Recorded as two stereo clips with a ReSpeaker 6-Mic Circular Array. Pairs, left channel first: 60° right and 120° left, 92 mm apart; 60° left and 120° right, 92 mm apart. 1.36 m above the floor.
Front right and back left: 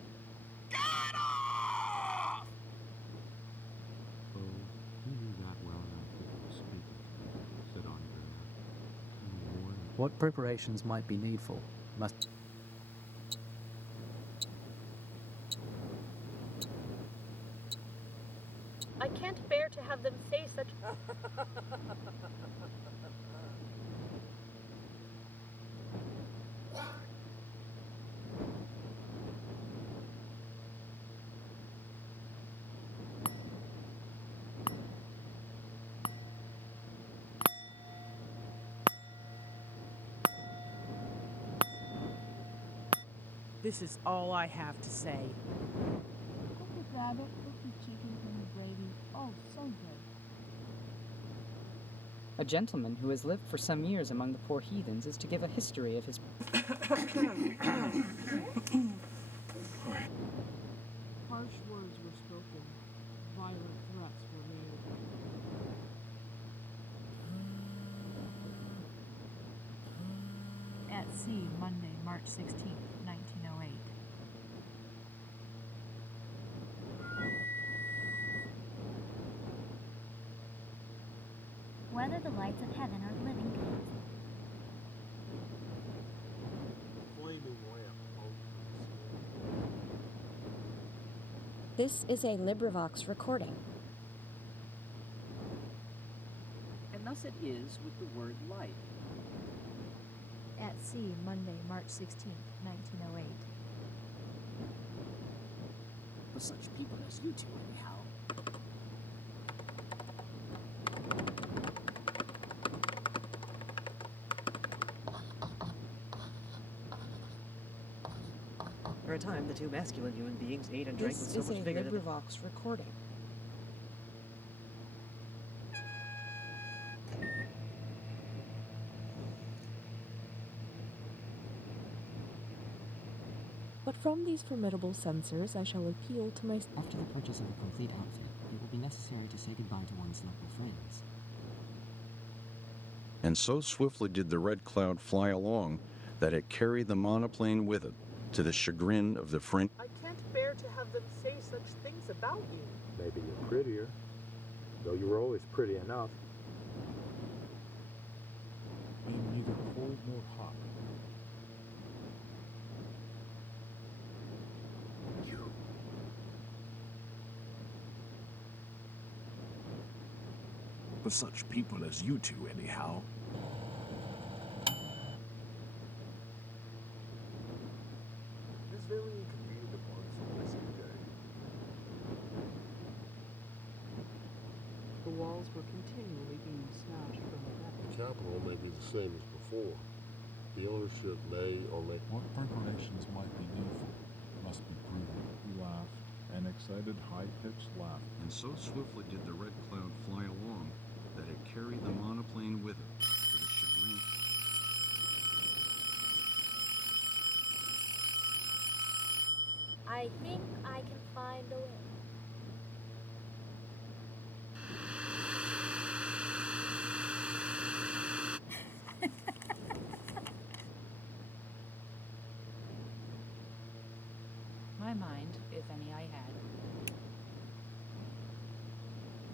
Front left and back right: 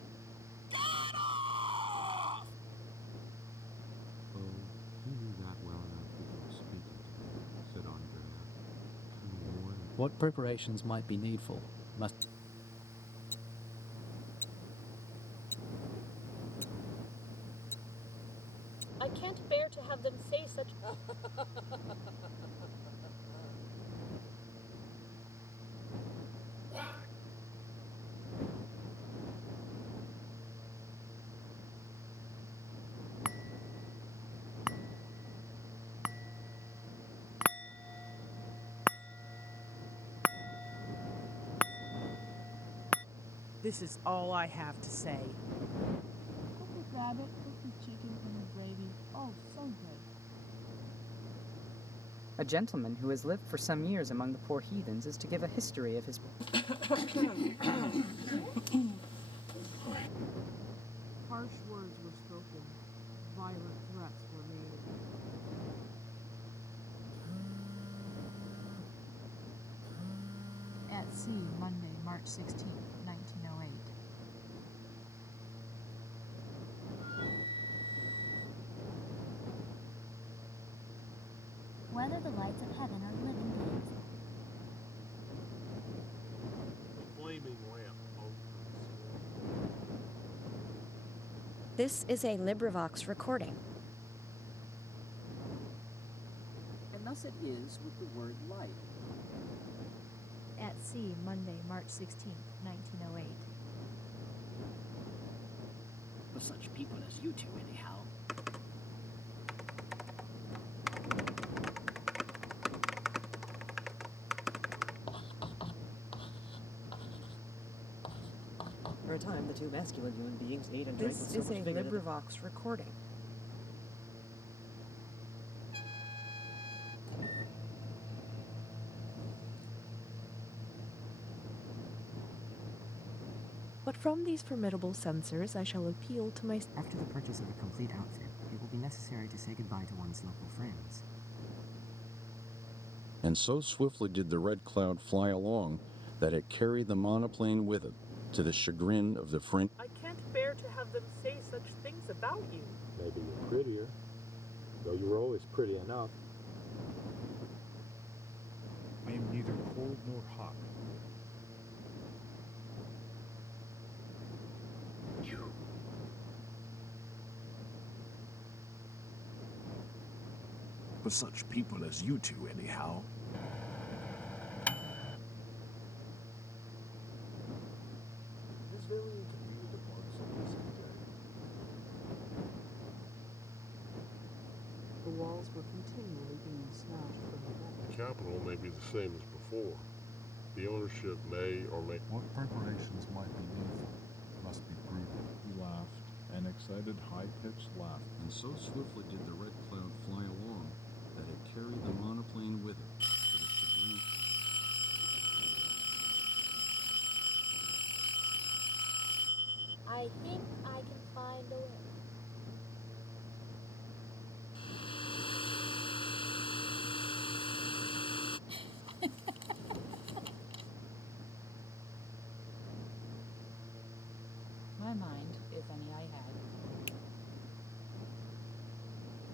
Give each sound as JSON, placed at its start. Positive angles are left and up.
{"t": 0.7, "sound": "a shout", "azimuth_deg": -140}
{"t": 4.3, "sound": "a man speaking", "azimuth_deg": -90}
{"t": 10.0, "sound": "a man speaking", "azimuth_deg": 70}
{"t": 12.2, "sound": "ticking", "azimuth_deg": 125}
{"t": 19.0, "sound": "a woman speaking", "azimuth_deg": 45}
{"t": 20.8, "sound": "laughter", "azimuth_deg": 55}
{"t": 26.7, "sound": "whispering", "azimuth_deg": 170}
{"t": 33.2, "sound": "a chime", "azimuth_deg": -40}
{"t": 37.5, "sound": "a chime", "azimuth_deg": 135}
{"t": 43.6, "sound": "a woman speaking", "azimuth_deg": 180}
{"t": 46.6, "sound": "a woman speaking", "azimuth_deg": -95}
{"t": 52.4, "sound": "a man speaking", "azimuth_deg": -70}
{"t": 56.4, "sound": "throat clearing", "azimuth_deg": 60}
{"t": 61.3, "sound": "a woman speaking", "azimuth_deg": -70}
{"t": 67.1, "sound": "a phone buzzing", "azimuth_deg": -85}
{"t": 70.9, "sound": "a woman speaking", "azimuth_deg": 10}
{"t": 76.9, "sound": "a flute", "azimuth_deg": -125}
{"t": 81.9, "sound": "a woman speaking", "azimuth_deg": 15}
{"t": 87.0, "sound": "a man speaking", "azimuth_deg": -20}
{"t": 91.8, "sound": "a woman speaking", "azimuth_deg": -30}
{"t": 96.9, "sound": "a man speaking", "azimuth_deg": 15}
{"t": 100.6, "sound": "a woman speaking", "azimuth_deg": 0}
{"t": 106.3, "sound": "a man speaking", "azimuth_deg": -15}
{"t": 108.3, "sound": "typing on a keyboard", "azimuth_deg": -35}
{"t": 115.1, "sound": "writing", "azimuth_deg": 75}
{"t": 119.1, "sound": "a man speaking", "azimuth_deg": 35}
{"t": 121.0, "sound": "a woman speaking", "azimuth_deg": -55}
{"t": 125.7, "sound": "a trumpet", "azimuth_deg": -125}
{"t": 127.1, "sound": "a microwave", "azimuth_deg": 35}
{"t": 133.9, "sound": "a woman speaking", "azimuth_deg": 145}
{"t": 136.8, "sound": "a man speaking", "azimuth_deg": -60}
{"t": 143.2, "sound": "a man speaking", "azimuth_deg": -145}
{"t": 149.8, "sound": "a woman speaking", "azimuth_deg": -5}
{"t": 153.0, "sound": "a man speaking", "azimuth_deg": -120}
{"t": 159.1, "sound": "a man speaking", "azimuth_deg": -40}
{"t": 165.2, "sound": "whispering", "azimuth_deg": -20}
{"t": 171.0, "sound": "a man speaking", "azimuth_deg": 0}
{"t": 173.3, "sound": "a microwave", "azimuth_deg": 135}
{"t": 178.7, "sound": "a man speaking", "azimuth_deg": 65}
{"t": 185.1, "sound": "a woman speaking", "azimuth_deg": -165}
{"t": 187.8, "sound": "a man speaking", "azimuth_deg": 140}
{"t": 192.1, "sound": "a man speaking", "azimuth_deg": -75}
{"t": 195.4, "sound": "a man speaking", "azimuth_deg": 85}
{"t": 198.2, "sound": "a man speaking", "azimuth_deg": 35}
{"t": 203.0, "sound": "a phone ringing", "azimuth_deg": 80}
{"t": 209.9, "sound": "a woman speaking", "azimuth_deg": 30}
{"t": 214.6, "sound": "a hair dryer", "azimuth_deg": 40}
{"t": 218.5, "sound": "a giggle", "azimuth_deg": -125}
{"t": 224.8, "sound": "a woman speaking", "azimuth_deg": 30}
{"t": 226.9, "sound": "a finger snap", "azimuth_deg": 75}